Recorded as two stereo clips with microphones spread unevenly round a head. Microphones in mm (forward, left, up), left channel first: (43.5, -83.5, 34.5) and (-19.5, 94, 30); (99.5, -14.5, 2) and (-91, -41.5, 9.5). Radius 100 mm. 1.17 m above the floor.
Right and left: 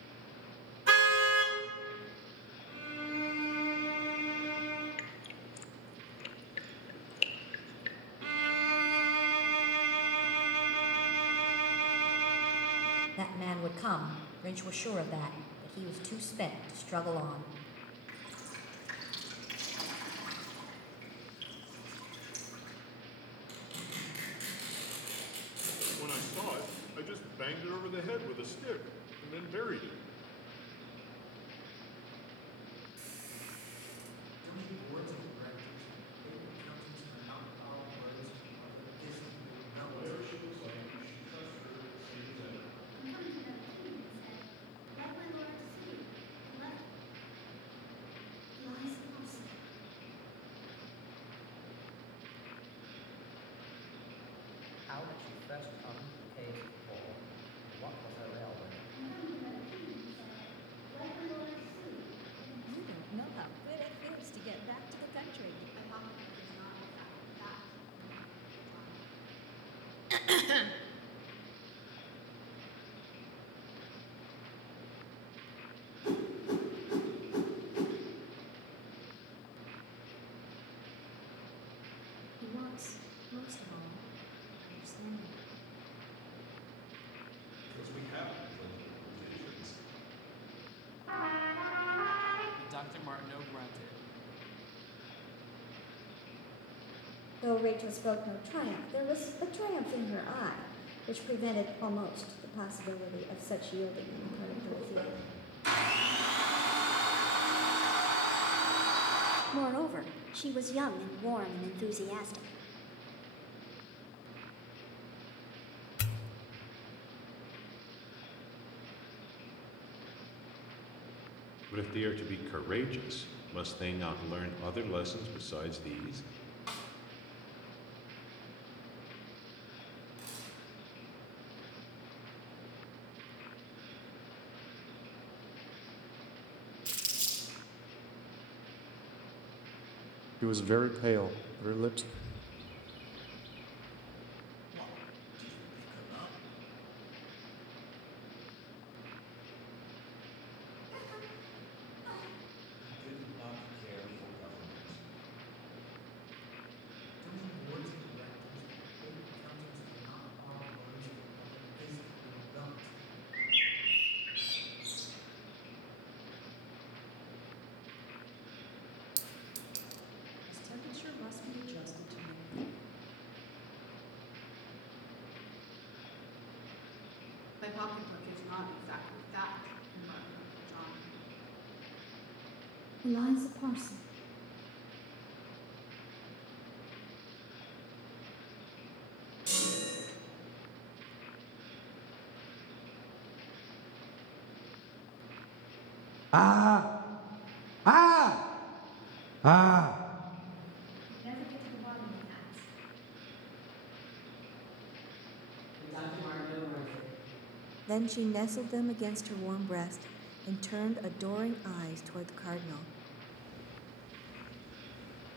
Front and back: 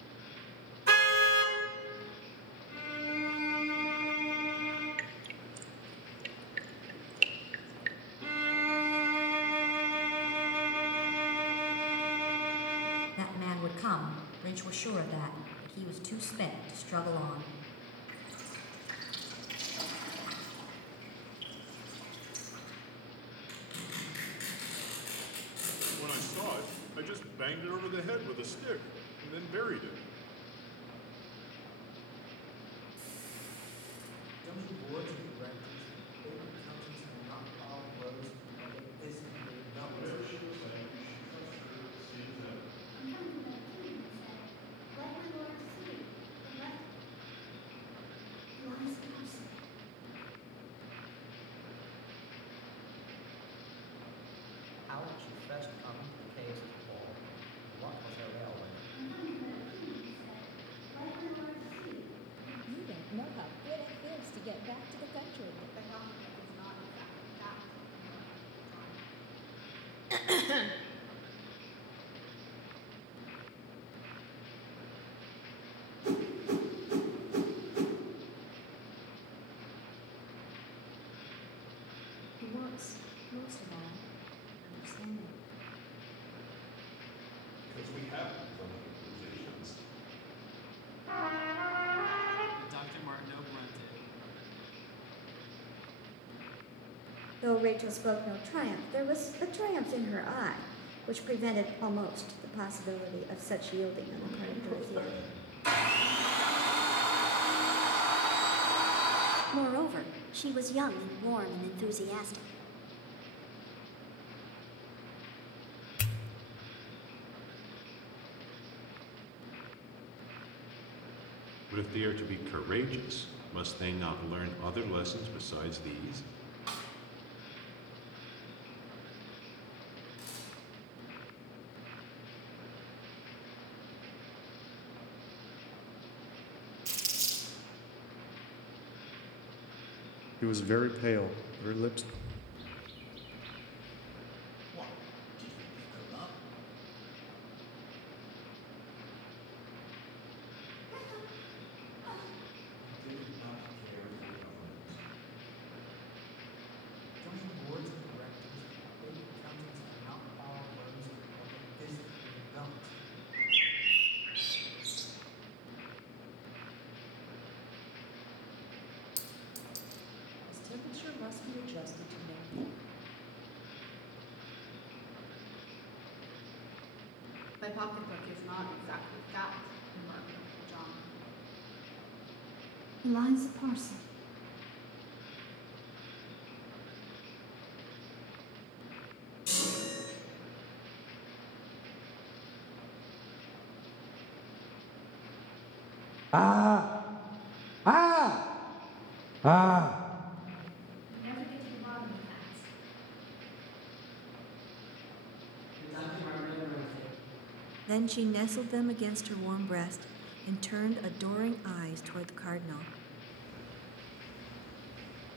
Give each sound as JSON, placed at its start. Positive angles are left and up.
{"t": 0.9, "sound": "a car horn", "azimuth_deg": 145, "distance_m": 3.0}
{"t": 2.7, "sound": "a violin", "azimuth_deg": 45, "distance_m": 7.5}
{"t": 5.0, "sound": "dripping", "azimuth_deg": -125, "distance_m": 0.7}
{"t": 8.2, "sound": "a violin", "azimuth_deg": 110, "distance_m": 0.9}
{"t": 13.2, "sound": "a woman speaking", "azimuth_deg": 20, "distance_m": 1.3}
{"t": 18.1, "sound": "dripping", "azimuth_deg": 120, "distance_m": 4.5}
{"t": 23.5, "sound": "tearing paper", "azimuth_deg": 55, "distance_m": 5.0}
{"t": 26.0, "sound": "a man speaking", "azimuth_deg": -155, "distance_m": 1.5}
{"t": 33.0, "sound": "a squeak", "azimuth_deg": 125, "distance_m": 1.6}
{"t": 34.4, "sound": "a man speaking", "azimuth_deg": 110, "distance_m": 5.0}
{"t": 39.8, "sound": "a man speaking", "azimuth_deg": 50, "distance_m": 7.0}
{"t": 42.9, "sound": "a woman speaking", "azimuth_deg": 85, "distance_m": 4.0}
{"t": 48.6, "sound": "a woman speaking", "azimuth_deg": 50, "distance_m": 10.0}
{"t": 54.9, "sound": "a man speaking", "azimuth_deg": -150, "distance_m": 3.0}
{"t": 58.9, "sound": "a woman speaking", "azimuth_deg": 45, "distance_m": 6.5}
{"t": 62.7, "sound": "a woman speaking", "azimuth_deg": 120, "distance_m": 1.0}
{"t": 65.8, "sound": "a woman speaking", "azimuth_deg": 140, "distance_m": 5.5}
{"t": 70.1, "sound": "throat clearing", "azimuth_deg": 110, "distance_m": 0.9}
{"t": 76.0, "sound": "a whoosh", "azimuth_deg": -135, "distance_m": 1.6}
{"t": 82.4, "sound": "a woman speaking", "azimuth_deg": 80, "distance_m": 1.8}
{"t": 87.6, "sound": "a man speaking", "azimuth_deg": 95, "distance_m": 6.0}
{"t": 91.1, "sound": "a trumpet", "azimuth_deg": 135, "distance_m": 2.5}
{"t": 92.6, "sound": "a man speaking", "azimuth_deg": 20, "distance_m": 1.6}
{"t": 97.4, "sound": "a woman speaking", "azimuth_deg": -135, "distance_m": 1.2}
{"t": 104.2, "sound": "laughter", "azimuth_deg": 155, "distance_m": 4.5}
{"t": 105.6, "sound": "a blender", "azimuth_deg": 145, "distance_m": 3.5}
{"t": 109.5, "sound": "a woman speaking", "azimuth_deg": -165, "distance_m": 1.3}
{"t": 116.0, "sound": "a pop", "azimuth_deg": -40, "distance_m": 0.6}
{"t": 121.7, "sound": "a man speaking", "azimuth_deg": -160, "distance_m": 1.6}
{"t": 126.7, "sound": "a snare drum", "azimuth_deg": -160, "distance_m": 3.0}
{"t": 130.2, "sound": "a camera shutter", "azimuth_deg": 55, "distance_m": 7.5}
{"t": 136.8, "sound": "crumpling", "azimuth_deg": 130, "distance_m": 5.0}
{"t": 140.4, "sound": "a man speaking", "azimuth_deg": 50, "distance_m": 0.6}
{"t": 142.1, "sound": "a bird", "azimuth_deg": 165, "distance_m": 2.5}
{"t": 144.7, "sound": "a man speaking", "azimuth_deg": 100, "distance_m": 2.0}
{"t": 150.9, "sound": "a gasp", "azimuth_deg": 105, "distance_m": 3.5}
{"t": 152.8, "sound": "a man speaking", "azimuth_deg": 30, "distance_m": 7.5}
{"t": 157.2, "sound": "a man speaking", "azimuth_deg": 145, "distance_m": 5.0}
{"t": 163.3, "sound": "a bird", "azimuth_deg": -175, "distance_m": 3.0}
{"t": 169.2, "sound": "a clink", "azimuth_deg": 110, "distance_m": 0.8}
{"t": 170.5, "sound": "a woman speaking", "azimuth_deg": 150, "distance_m": 2.5}
{"t": 172.5, "sound": "a whoosh", "azimuth_deg": -140, "distance_m": 0.7}
{"t": 177.6, "sound": "a woman speaking", "azimuth_deg": 145, "distance_m": 3.0}
{"t": 183.0, "sound": "a woman speaking", "azimuth_deg": 175, "distance_m": 1.0}
{"t": 189.5, "sound": "a chime", "azimuth_deg": 60, "distance_m": 8.5}
{"t": 196.3, "sound": "a scream", "azimuth_deg": 105, "distance_m": 0.7}
{"t": 201.1, "sound": "a woman speaking", "azimuth_deg": 65, "distance_m": 8.5}
{"t": 205.8, "sound": "a man speaking", "azimuth_deg": 50, "distance_m": 7.0}
{"t": 207.9, "sound": "a woman speaking", "azimuth_deg": -175, "distance_m": 0.7}
{"t": 213.3, "sound": "writing", "azimuth_deg": 65, "distance_m": 9.5}